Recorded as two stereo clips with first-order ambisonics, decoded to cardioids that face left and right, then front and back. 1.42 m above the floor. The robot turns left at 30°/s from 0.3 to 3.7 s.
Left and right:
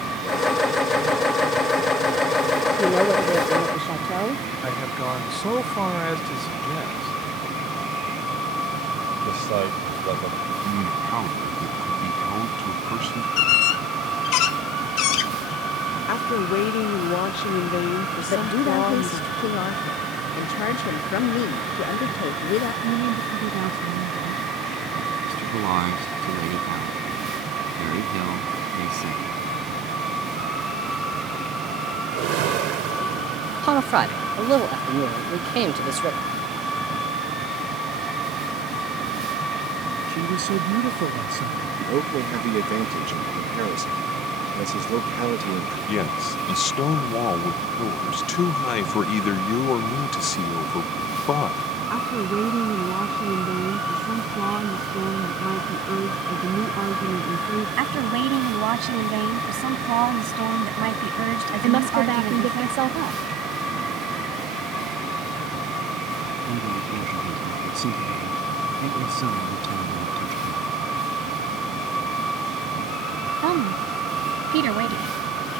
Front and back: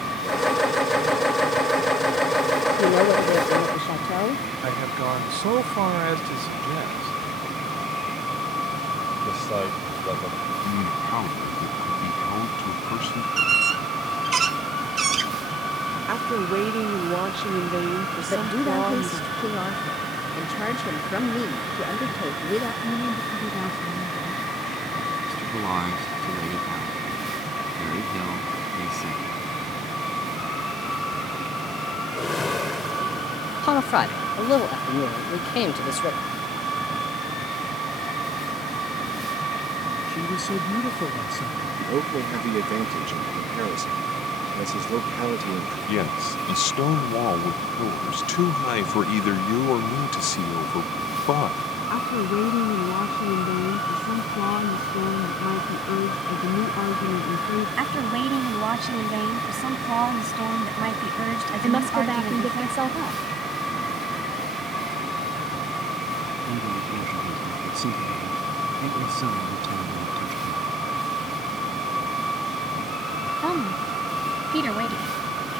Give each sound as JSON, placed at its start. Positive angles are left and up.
{"t": 2.8, "sound": "a woman speaking", "azimuth_deg": 10}
{"t": 4.6, "sound": "a man speaking", "azimuth_deg": -175}
{"t": 9.2, "sound": "a man speaking", "azimuth_deg": -85}
{"t": 10.6, "sound": "a man speaking", "azimuth_deg": -35}
{"t": 13.4, "sound": "a squeak", "azimuth_deg": 110}
{"t": 16.1, "sound": "a woman speaking", "azimuth_deg": 115}
{"t": 18.3, "sound": "a woman speaking", "azimuth_deg": 80}
{"t": 22.8, "sound": "a woman speaking", "azimuth_deg": -85}
{"t": 25.2, "sound": "a man speaking", "azimuth_deg": -100}
{"t": 32.1, "sound": "a whoosh", "azimuth_deg": -75}
{"t": 33.6, "sound": "a man speaking", "azimuth_deg": -45}
{"t": 40.1, "sound": "a man speaking", "azimuth_deg": -80}
{"t": 41.8, "sound": "a man speaking", "azimuth_deg": -125}
{"t": 45.9, "sound": "a man speaking", "azimuth_deg": 35}
{"t": 51.9, "sound": "a woman speaking", "azimuth_deg": -20}
{"t": 57.8, "sound": "a woman speaking", "azimuth_deg": -120}
{"t": 61.6, "sound": "a woman speaking", "azimuth_deg": -110}
{"t": 66.5, "sound": "a man speaking", "azimuth_deg": -130}
{"t": 73.4, "sound": "a woman speaking", "azimuth_deg": -95}